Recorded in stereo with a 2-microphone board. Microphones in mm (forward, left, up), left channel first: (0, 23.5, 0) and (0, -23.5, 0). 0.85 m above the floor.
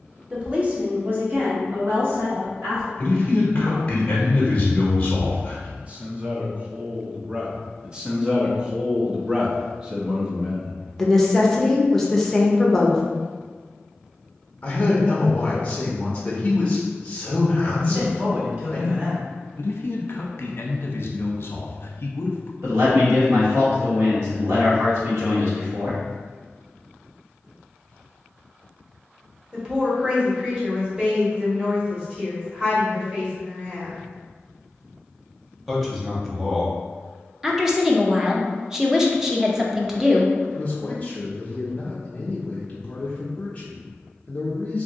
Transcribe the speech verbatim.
The policeman was again a well set up athlete. What if he had cut the end of his nose off? It sends out a cold breath. It sends out a cold breath, said one of the men. The necessity was the same for both. I heard Elmer White say once that he was so handsome. Step forward and tell him that. But if he had cut the end of his nose off, he would have... But let me give my fault to the winds, and let our hearts be joined as before. The poor crazy creature was bathed in noiseless tears, hiding her face in her hair. Such is not the law. After sitting a while, she wished she had something to do. It was quite sure that he had not in any way departed from virtue, and the reason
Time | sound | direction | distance
0.3 | a woman speaking | 15° right (ahead or behind) | 0.9 m
3.0 | a man speaking | 25° left (ahead or behind) | 0.9 m
5.8 | a man speaking | 30° right (ahead or behind) | 0.7 m
7.8 | a man speaking | 20° right (ahead or behind) | 0.6 m
11.0 | a woman speaking | 5° left (ahead or behind) | 0.7 m
14.6 | a man speaking | 25° left (ahead or behind) | 0.8 m
17.9 | a man speaking | 40° right (ahead or behind) | 1.9 m
19.6 | a man speaking | 60° left (ahead or behind) | 0.6 m
22.6 | a man speaking | 70° right (ahead or behind) | 1.5 m
29.5 | a woman speaking | 25° right (ahead or behind) | 1.4 m
35.7 | a man speaking | 5° right (ahead or behind) | 0.9 m
37.4 | a woman speaking | 10° right (ahead or behind) | 0.5 m
40.5 | a man speaking | 25° left (ahead or behind) | 0.6 m